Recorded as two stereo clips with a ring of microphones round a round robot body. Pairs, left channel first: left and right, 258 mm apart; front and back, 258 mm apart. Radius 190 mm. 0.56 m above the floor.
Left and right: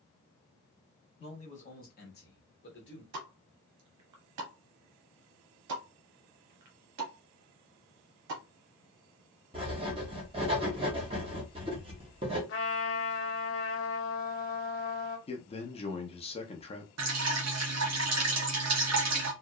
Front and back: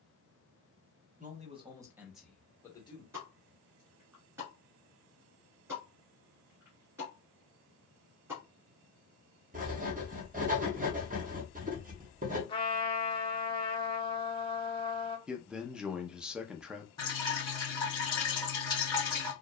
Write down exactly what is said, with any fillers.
Well, it was almost empty, but the dude... It then joined his second trap.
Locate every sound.
1.2 s a man speaking: 145° left, 1.0 m; by 3.0 s 65° left, 1.2 m
3.1 s a pop: 95° right, 0.7 m
9.5 s writing: 145° right, 0.7 m
12.5 s a trumpet: 70° left, 0.9 m
15.3 s a man speaking: 100° left, 0.6 m
17.0 s dripping: 75° right, 0.9 m